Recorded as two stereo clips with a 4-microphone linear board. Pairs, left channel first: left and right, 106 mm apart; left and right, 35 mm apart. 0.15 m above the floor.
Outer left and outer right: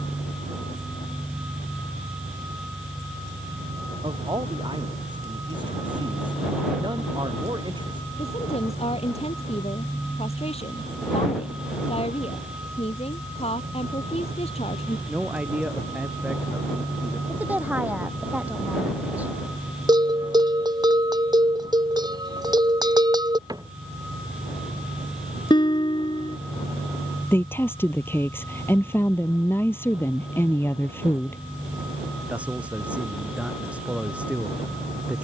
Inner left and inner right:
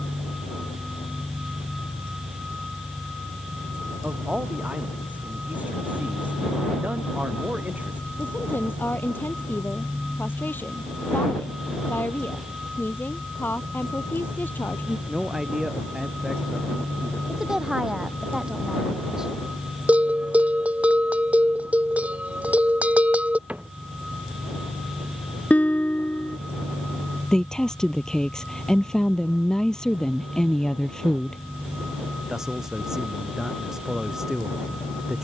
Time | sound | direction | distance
4.0 | a man speaking | 50° right (ahead or behind) | ?
8.2 | a woman speaking | 70° left (ahead or behind) | ?
15.1 | a man speaking | 15° right (ahead or behind) | ?
17.3 | a woman speaking | 15° right (ahead or behind) | ?
19.9 | a bell | 40° right (ahead or behind) | ?
23.5 | a cupboard door | 40° right (ahead or behind) | ?
25.5 | a guitar | 50° left (ahead or behind) | ?
27.3 | a woman speaking | 20° left (ahead or behind) | ?
32.3 | a man speaking | 15° right (ahead or behind) | ?